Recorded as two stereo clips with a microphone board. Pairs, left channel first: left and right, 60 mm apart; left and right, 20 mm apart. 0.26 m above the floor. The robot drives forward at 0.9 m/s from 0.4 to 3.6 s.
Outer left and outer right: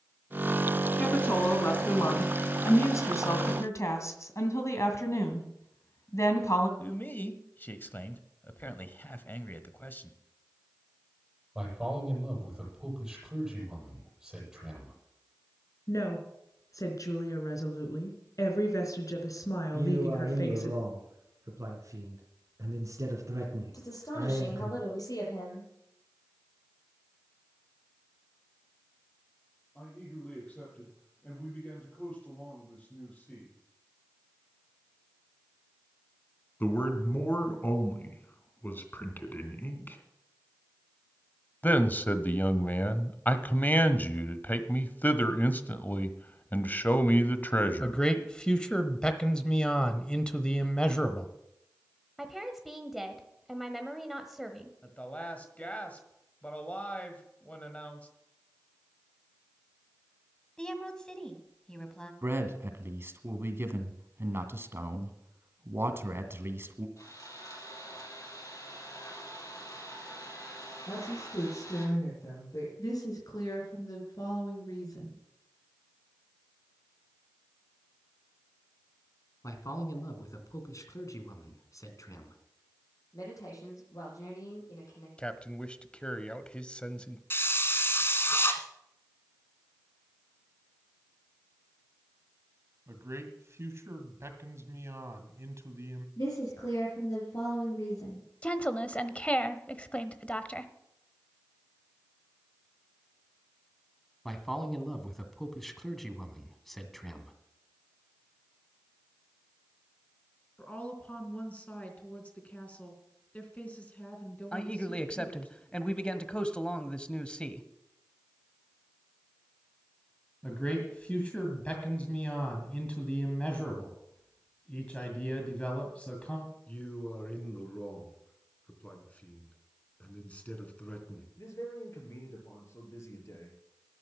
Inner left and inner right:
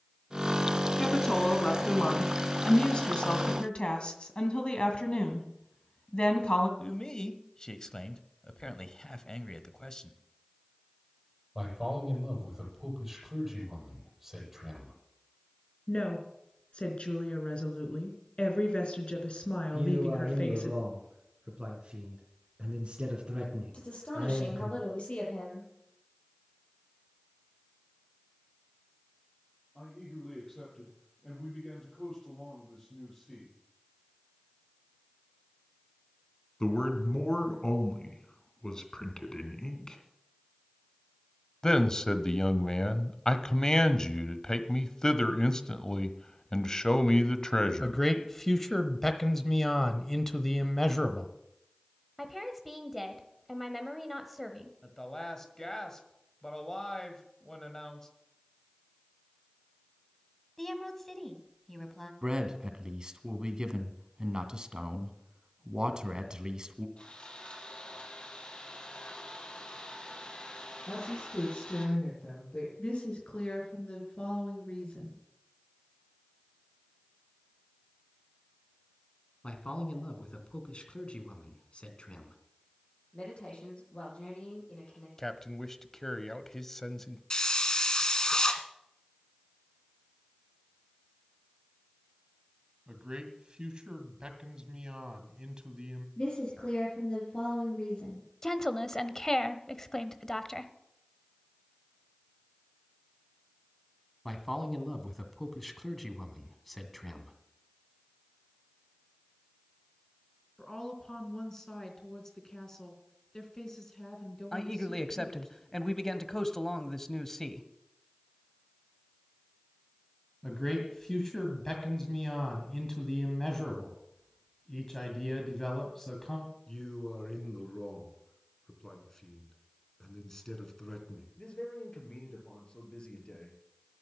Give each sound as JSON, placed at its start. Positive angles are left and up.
{"t": 1.0, "sound": "a woman speaking", "side_deg": 35, "distance_m": 3.0}
{"t": 6.8, "sound": "a man speaking", "side_deg": 30, "distance_m": 1.2}
{"t": 11.6, "sound": "a man speaking", "side_deg": -5, "distance_m": 9.0}
{"t": 15.9, "sound": "a woman speaking", "side_deg": 60, "distance_m": 3.5}
{"t": 19.7, "sound": "a man speaking", "side_deg": -45, "distance_m": 3.5}
{"t": 23.7, "sound": "a woman speaking", "side_deg": 65, "distance_m": 8.0}
{"t": 29.8, "sound": "a man speaking", "side_deg": 20, "distance_m": 6.5}
{"t": 36.6, "sound": "a man speaking", "side_deg": 30, "distance_m": 2.5}
{"t": 41.6, "sound": "a man speaking", "side_deg": 30, "distance_m": 1.0}
{"t": 47.8, "sound": "a man speaking", "side_deg": 15, "distance_m": 1.0}
{"t": 52.2, "sound": "a woman speaking", "side_deg": 0, "distance_m": 1.2}
{"t": 54.8, "sound": "a woman speaking", "side_deg": 20, "distance_m": 1.6}
{"t": 60.6, "sound": "a woman speaking", "side_deg": 10, "distance_m": 2.0}
{"t": 62.2, "sound": "a man speaking", "side_deg": -40, "distance_m": 1.9}
{"t": 67.0, "sound": "sawing", "side_deg": 55, "distance_m": 4.5}
{"t": 70.9, "sound": "a woman speaking", "side_deg": 55, "distance_m": 7.5}
{"t": 72.8, "sound": "a woman speaking", "side_deg": 70, "distance_m": 4.5}
{"t": 79.4, "sound": "a man speaking", "side_deg": 60, "distance_m": 2.5}
{"t": 83.1, "sound": "a woman speaking", "side_deg": 60, "distance_m": 9.0}
{"t": 85.2, "sound": "a man speaking", "side_deg": 15, "distance_m": 1.0}
{"t": 87.3, "sound": "a hiss", "side_deg": 40, "distance_m": 1.8}
{"t": 92.9, "sound": "a man speaking", "side_deg": -45, "distance_m": 2.0}
{"t": 96.2, "sound": "a woman speaking", "side_deg": 60, "distance_m": 4.5}
{"t": 98.4, "sound": "a woman speaking", "side_deg": 20, "distance_m": 0.9}
{"t": 104.2, "sound": "a man speaking", "side_deg": 5, "distance_m": 1.8}
{"t": 110.6, "sound": "a woman speaking", "side_deg": 20, "distance_m": 3.5}
{"t": 114.5, "sound": "a man speaking", "side_deg": 15, "distance_m": 1.1}
{"t": 120.4, "sound": "a man speaking", "side_deg": 20, "distance_m": 2.0}
{"t": 126.7, "sound": "a man speaking", "side_deg": 20, "distance_m": 3.0}
{"t": 131.4, "sound": "a man speaking", "side_deg": 45, "distance_m": 4.5}